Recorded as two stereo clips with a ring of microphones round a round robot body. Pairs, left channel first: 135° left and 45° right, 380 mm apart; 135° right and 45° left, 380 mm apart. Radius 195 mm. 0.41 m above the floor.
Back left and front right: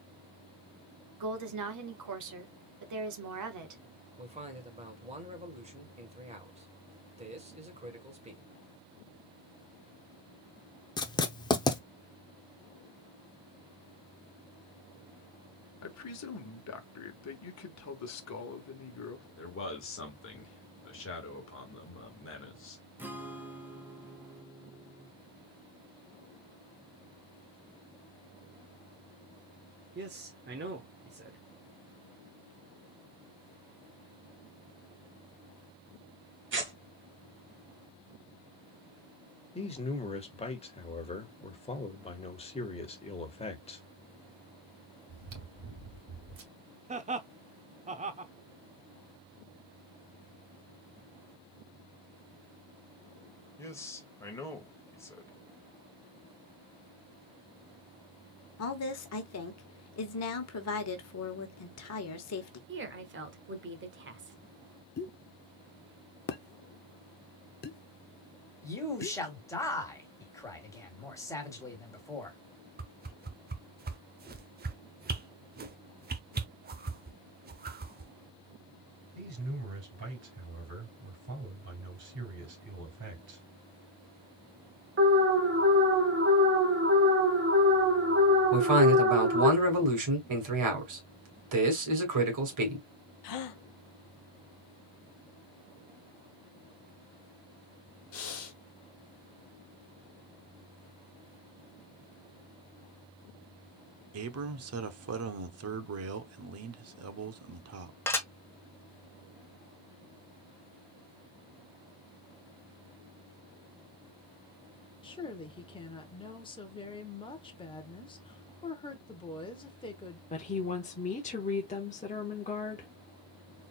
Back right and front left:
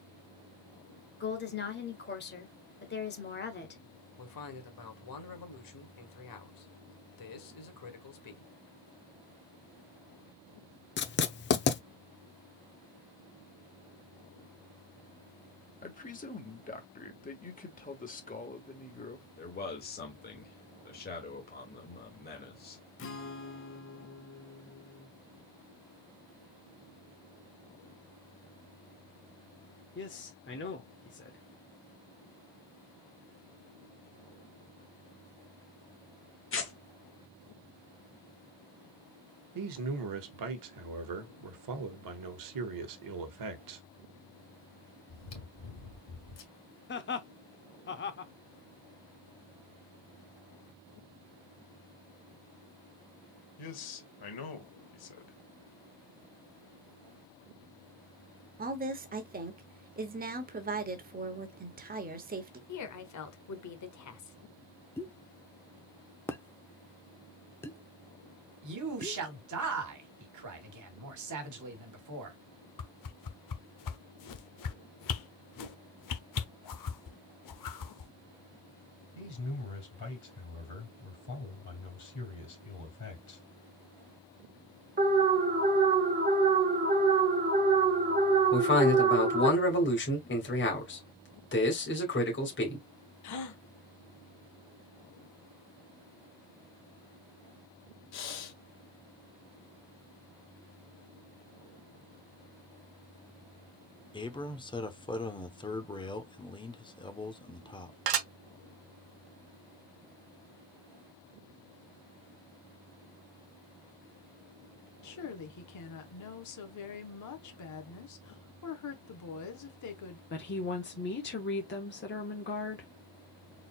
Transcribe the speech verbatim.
Gold is not any coarser, but there is more of it. We'll find it about one revolution in three hours. This is a critical speed. I presume, Doctor, that you could tell the skull of the Negro. There was something, a shadow upon them, a menace. Yes, I know, he said. These numerous bites, however, were followed by no serious ill effects. Yes, I know, he said. All this, I think, is now provided for with entire safety. Here, I felt, would be the test. You shall die, he cried again, more savagely than before. These numerous bites, however, were followed by no serious ill effects. We find it about one revolution in three hours. This is a critical speed. Abram set a foot on the third rail and leaned his elbows on the top. Surely he cannot know so very much badness, or hurt the boys if they could. But he wants me to read them, said Ermengarde.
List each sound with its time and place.
1.2 s a woman speaking: 75° right, 1.4 m
4.2 s a man speaking: 115° right, 1.8 m
11.0 s writing: 155° right, 0.7 m
15.8 s a man speaking: 165° left, 1.3 m
19.4 s a man speaking: 170° left, 1.4 m
23.0 s a guitar: 125° right, 1.0 m
29.9 s a man speaking: 95° right, 1.0 m
36.5 s tearing paper: 90° right, 1.8 m
39.5 s a man speaking: 65° left, 1.3 m
45.1 s chewing: 85° right, 3 m
46.9 s laughter: 100° right, 0.8 m
53.6 s a man speaking: 145° right, 1.8 m
58.6 s a woman speaking: 105° left, 1.3 m
62.7 s a woman speaking: 100° right, 1.3 m
65.0 s a pop: 150° left, 0.7 m
68.6 s a man speaking: 55° left, 1.9 m
72.8 s a whoosh: 110° right, 0.8 m
79.2 s a man speaking: 95° right, 3.5 m
85.0 s an alarm: 5° right, 1.5 m
88.5 s a man speaking: 80° right, 2.5 m
93.2 s a gasp: 175° left, 0.7 m
98.1 s breathing: 170° right, 1.8 m
104.1 s a man speaking: 65° right, 0.9 m
108.1 s dishes clattering: 50° left, 1.1 m
115.0 s a woman speaking: 150° right, 1.0 m
120.3 s a woman speaking: 170° right, 1.1 m